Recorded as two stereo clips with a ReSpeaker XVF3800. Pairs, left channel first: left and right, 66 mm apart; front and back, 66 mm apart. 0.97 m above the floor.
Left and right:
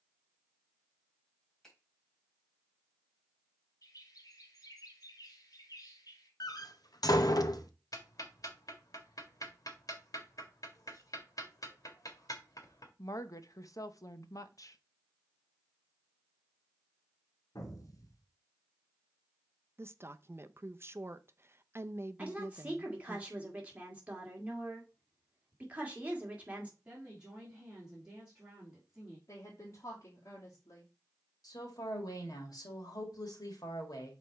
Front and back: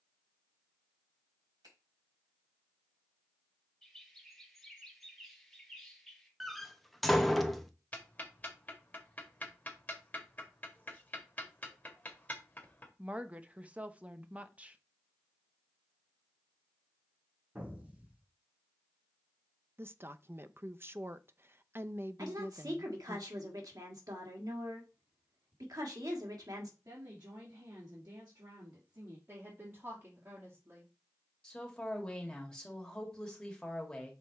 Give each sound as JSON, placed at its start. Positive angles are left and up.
{"t": 1.6, "sound": "a finger snap", "azimuth_deg": 170, "distance_m": 4.0}
{"t": 3.8, "sound": "a bird", "azimuth_deg": 85, "distance_m": 1.9}
{"t": 6.4, "sound": "a door slam", "azimuth_deg": 85, "distance_m": 0.8}
{"t": 7.9, "sound": "ticking", "azimuth_deg": 65, "distance_m": 1.6}
{"t": 13.0, "sound": "a woman speaking", "azimuth_deg": 110, "distance_m": 0.8}
{"t": 17.6, "sound": "an explosion", "azimuth_deg": 115, "distance_m": 2.0}
{"t": 19.8, "sound": "a woman speaking", "azimuth_deg": -130, "distance_m": 0.6}
{"t": 22.2, "sound": "a woman speaking", "azimuth_deg": -160, "distance_m": 2.0}
{"t": 26.9, "sound": "a woman speaking", "azimuth_deg": -165, "distance_m": 2.5}
{"t": 29.3, "sound": "a woman speaking", "azimuth_deg": 130, "distance_m": 2.5}
{"t": 31.4, "sound": "a woman speaking", "azimuth_deg": 75, "distance_m": 2.5}